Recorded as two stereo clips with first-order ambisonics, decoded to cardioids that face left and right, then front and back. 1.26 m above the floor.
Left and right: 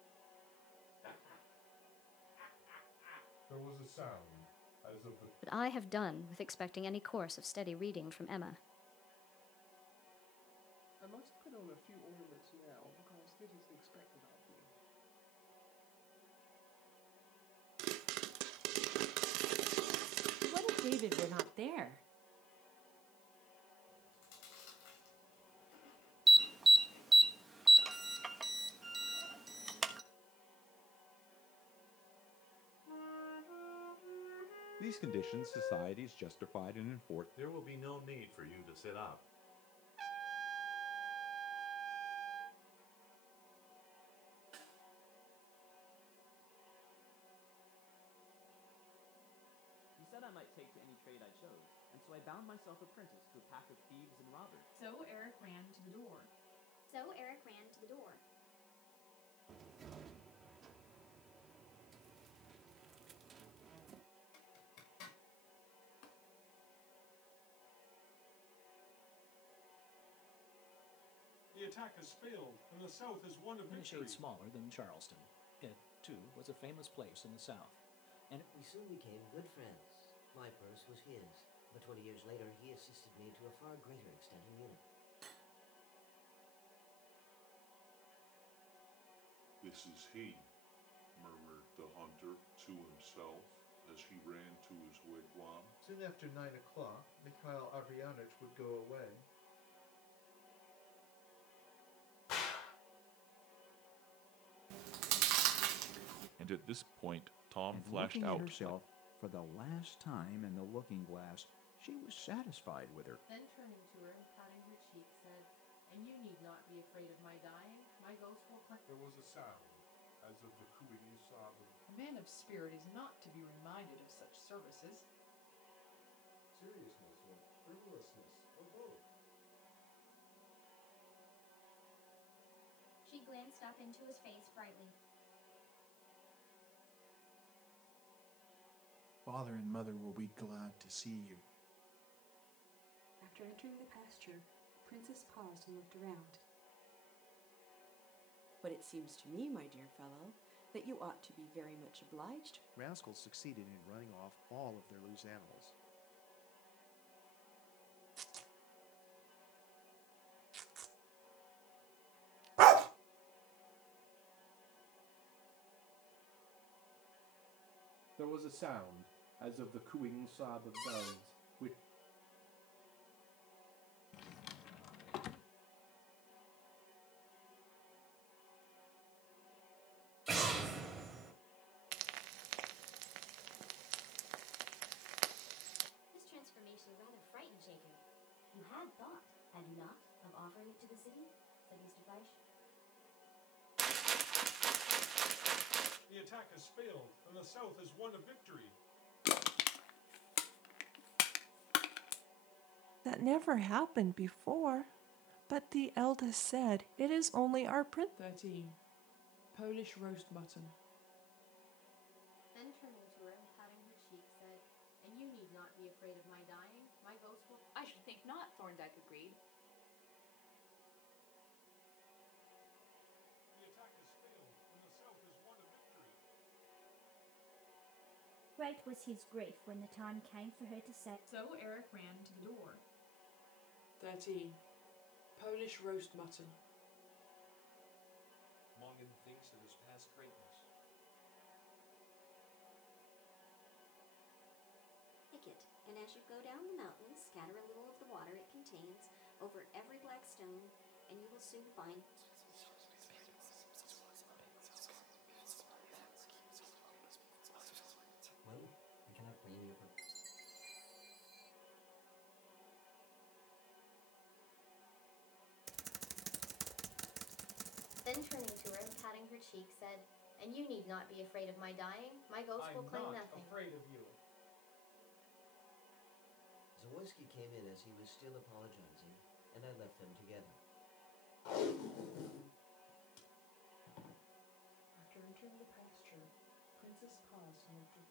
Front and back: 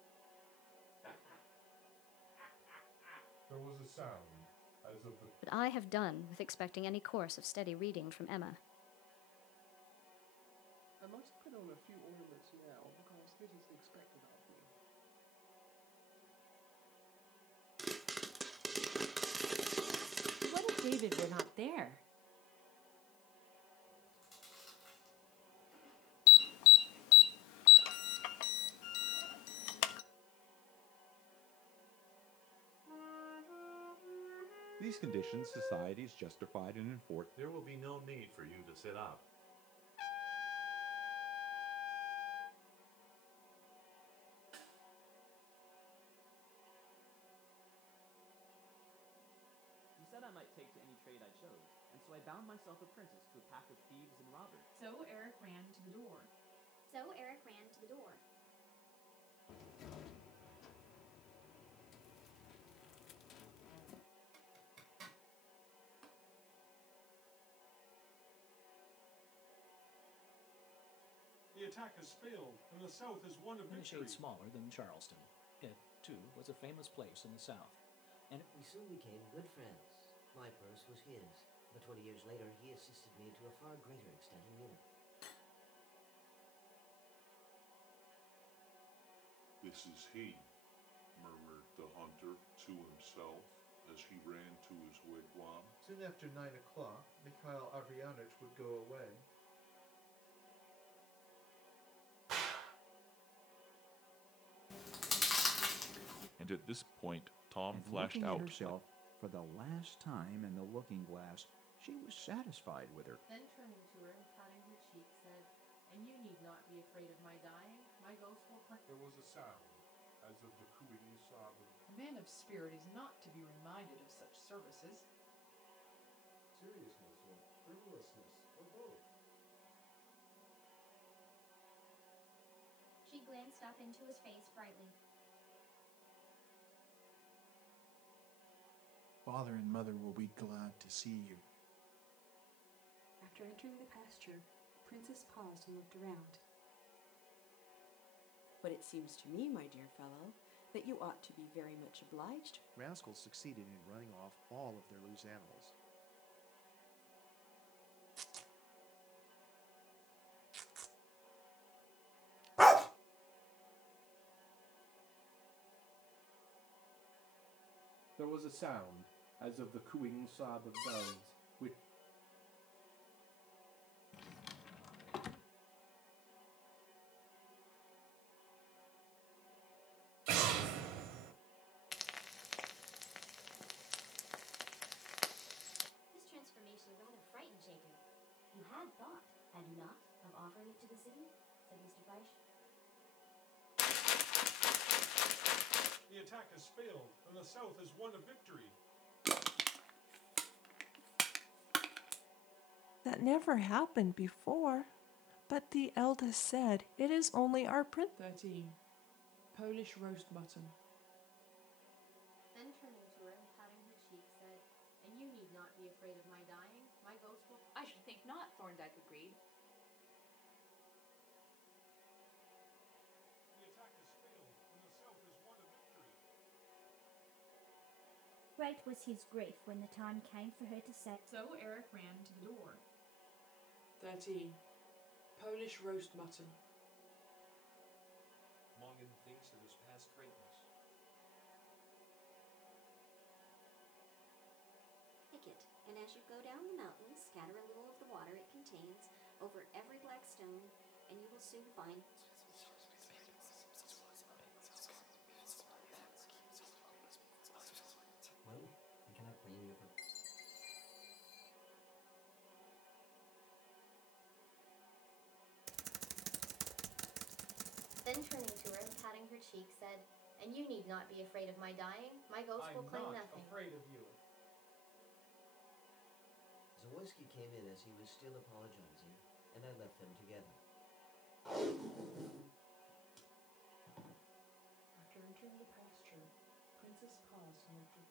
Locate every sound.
1.0 s laughter: 75° left, 5.5 m; by 3.3 s 85° left, 6.5 m
3.5 s a man speaking: 130° left, 5.5 m
5.4 s a woman speaking: 20° left, 0.6 m
11.0 s a woman speaking: 160° left, 3 m
17.8 s a pop: 100° right, 0.7 m
20.4 s a woman speaking: 135° right, 1.4 m
23.9 s chewing: 80° left, 7 m
26.3 s an alarm: 15° right, 1.1 m
32.9 s a flute: 80° left, 7.5 m
34.8 s a man speaking: 140° left, 0.6 m
37.4 s a man speaking: 135° left, 3 m
40.0 s a trumpet: 30° right, 1.4 m
44.5 s a snare drum: 130° right, 4 m
50.0 s a man speaking: 115° left, 1.4 m
54.8 s a woman speaking: 115° left, 9 m
56.9 s a woman speaking: 115° left, 3.5 m
59.5 s a cupboard door: 35° right, 1.0 m
64.3 s a zipper: 120° left, 6 m
66.0 s tapping: 100° left, 4.5 m
71.5 s a man speaking: 85° left, 7 m
73.7 s a man speaking: 40° left, 1.7 m
78.5 s a man speaking: 105° left, 4 m
85.2 s cutlery clinking: 25° right, 2.0 m
89.6 s a man speaking: 145° right, 3.5 m
95.8 s a man speaking: 105° left, 6.5 m
102.3 s a gunshot: 130° left, 4 m
104.7 s chewing: 75° right, 1.8 m
106.4 s a man speaking: 95° right, 0.5 m
107.7 s a man speaking: 130° left, 0.7 m
113.3 s a woman speaking: 95° left, 7.5 m
118.9 s a man speaking: 120° left, 7.5 m
121.9 s a woman speaking: 90° left, 7 m
126.5 s a man speaking: 70° left, 4.5 m
133.1 s a woman speaking: 105° left, 8 m
139.3 s a man speaking: 170° right, 1.3 m
143.2 s a woman speaking: 125° right, 3.5 m
148.6 s a woman speaking: 15° right, 1.5 m
152.8 s a man speaking: 115° left, 0.9 m
158.2 s tearing paper: 135° right, 1.0 m
162.6 s a dog barking: 90° right, 1.5 m
168.2 s a man speaking: 130° right, 1.9 m
170.7 s a cupboard door: 15° left, 2 m
174.1 s a drawer: 55° left, 0.8 m
180.3 s an explosion: 165° right, 3.5 m
181.9 s frying: 80° right, 0.8 m
186.1 s a woman speaking: 85° left, 4.5 m
188.5 s a woman speaking: 85° left, 8 m
193.8 s a rattle: 30° right, 1.6 m
196.1 s a man speaking: 110° left, 5.5 m
199.2 s crushing: 110° left, 1.0 m
203.1 s a woman speaking: 45° right, 0.7 m
208.2 s a woman speaking: 135° left, 1.3 m
212.5 s a woman speaking: 110° left, 9 m
217.8 s a woman speaking: 80° left, 3.5 m
223.5 s a man speaking: 90° left, 9.5 m
228.6 s a woman speaking: 155° right, 1.4 m
231.3 s a woman speaking: 135° left, 6 m
234.0 s a woman speaking: 90° left, 4 m
238.8 s a man speaking: 110° left, 9 m
245.3 s a woman speaking: 135° left, 4 m
252.2 s whispering: 70° right, 0.8 m
258.4 s a man speaking: 65° left, 4.5 m
260.0 s a chime: 10° right, 1.1 m
265.7 s typing on a keyboard: 145° right, 0.6 m
268.1 s a woman speaking: 135° left, 5 m
272.6 s a woman speaking: 100° left, 5 m
276.8 s a man speaking: 65° left, 4 m
281.4 s tape being pulled: 95° left, 4 m
284.9 s a woman speaking: 125° left, 6.5 m